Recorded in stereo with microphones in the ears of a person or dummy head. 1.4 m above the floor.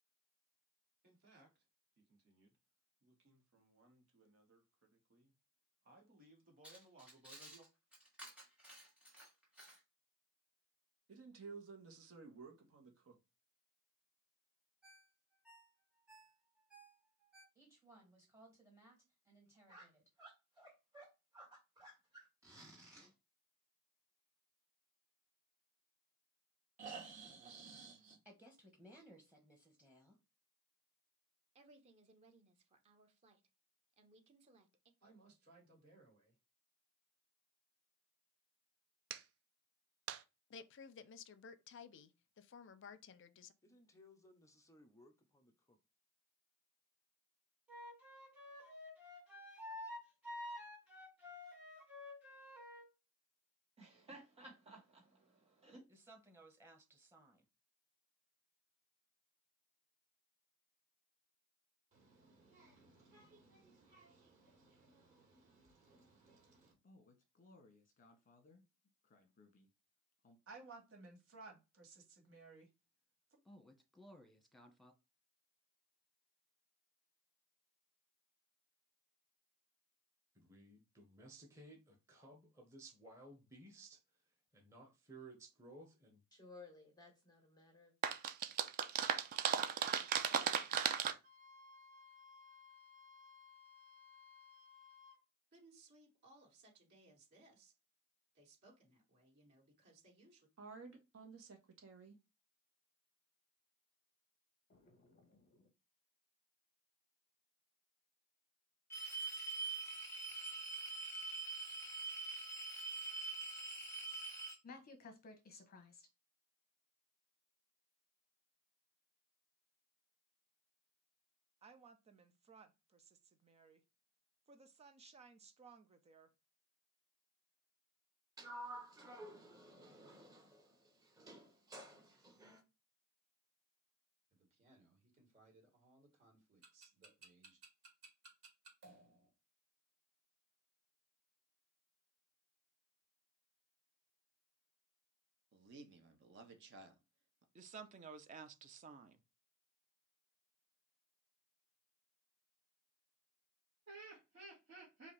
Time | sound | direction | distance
1.0 | a man speaking | 55° right (ahead or behind) | 2.5 m
6.6 | cutlery clinking | 5° right (ahead or behind) | 1.8 m
11.1 | a man speaking | 80° right | 1.4 m
14.8 | a ringtone | 10° right (ahead or behind) | 1.0 m
17.6 | a woman speaking | 15° right (ahead or behind) | 2.5 m
19.7 | a squeak | 25° right (ahead or behind) | 2 m
22.4 | a zipper | 20° right (ahead or behind) | 1.7 m
26.8 | snoring | 45° right (ahead or behind) | 1.5 m
28.2 | a woman speaking | 15° right (ahead or behind) | 1.1 m
31.6 | a woman speaking | 35° right (ahead or behind) | 1.0 m
35.0 | a man speaking | 55° right (ahead or behind) | 3 m
39.1 | a clap | 80° right | 0.5 m
40.5 | a woman speaking | 65° left (ahead or behind) | 0.6 m
43.6 | a man speaking | 20° left (ahead or behind) | 0.7 m
47.7 | a flute | 10° right (ahead or behind) | 2.5 m
53.8 | laughter | 30° right (ahead or behind) | 2 m
55.9 | a woman speaking | 15° right (ahead or behind) | 1.2 m
61.9 | a child speaking | 45° right (ahead or behind) | 2.5 m
66.8 | a man speaking | 50° left (ahead or behind) | 1.3 m
70.5 | a woman speaking | 80° right | 2.0 m
73.5 | a man speaking | centre (ahead or behind) | 1.0 m
80.3 | a man speaking | 15° right (ahead or behind) | 1.0 m
86.3 | a woman speaking | 20° left (ahead or behind) | 1.6 m
88.0 | a clap | 50° right (ahead or behind) | 0.5 m
91.2 | a flute | 50° right (ahead or behind) | 1.0 m
95.5 | a woman speaking | 55° right (ahead or behind) | 3 m
100.6 | a woman speaking | 80° right | 1.5 m
104.7 | a splash | 40° left (ahead or behind) | 1.2 m
108.9 | a phone ringing | 15° left (ahead or behind) | 1.5 m
114.6 | a woman speaking | 50° left (ahead or behind) | 1.1 m
121.6 | a woman speaking | 35° right (ahead or behind) | 0.6 m
128.4 | a sliding door | 25° right (ahead or behind) | 1.0 m
134.3 | a man speaking | 45° right (ahead or behind) | 2.5 m
136.6 | ticking | 75° right (ahead or behind) | 2.5 m
138.8 | a pop | 65° right (ahead or behind) | 2 m
145.5 | a man speaking | 65° right (ahead or behind) | 1.2 m
147.6 | a woman speaking | 40° right (ahead or behind) | 0.6 m
153.9 | laughter | 60° right (ahead or behind) | 1.9 m